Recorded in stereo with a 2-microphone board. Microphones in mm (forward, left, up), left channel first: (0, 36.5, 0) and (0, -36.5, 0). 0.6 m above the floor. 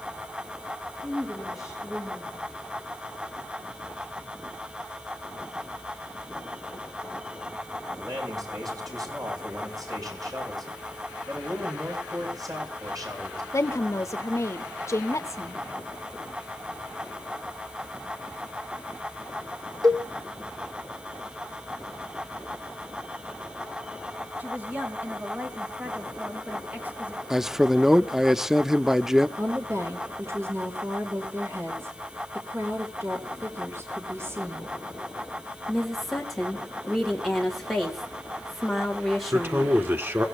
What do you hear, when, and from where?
1.0 s a woman speaking: centre (ahead or behind), 5.5 m
8.0 s a man speaking: 60° right (ahead or behind), 6.5 m
13.5 s a woman speaking: 45° left (ahead or behind), 0.8 m
19.8 s a cowbell: 60° right (ahead or behind), 1.4 m
24.4 s a woman speaking: 25° right (ahead or behind), 3 m
27.3 s a man speaking: 5° right (ahead or behind), 0.6 m
29.4 s a woman speaking: 40° right (ahead or behind), 2.5 m
35.7 s a woman speaking: centre (ahead or behind), 2.5 m
39.3 s a man speaking: 35° right (ahead or behind), 1.8 m